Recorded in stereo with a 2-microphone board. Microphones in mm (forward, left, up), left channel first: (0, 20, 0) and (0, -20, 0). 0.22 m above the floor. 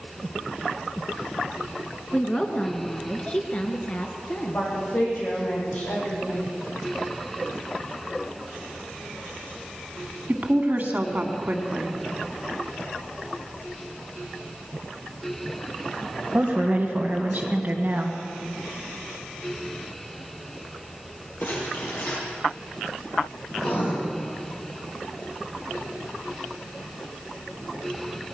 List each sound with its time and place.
2.1 s a woman speaking: 10° left (ahead or behind), 2.5 m; by 4.7 s 40° left (ahead or behind), 3.5 m
4.5 s a woman speaking: 55° left (ahead or behind), 9.5 m
10.3 s a woman speaking: 45° right (ahead or behind), 2 m
16.3 s a woman speaking: 40° right (ahead or behind), 2 m
21.4 s crumpling: 55° left (ahead or behind), 7.5 m
23.6 s writing: 55° left (ahead or behind), 9.5 m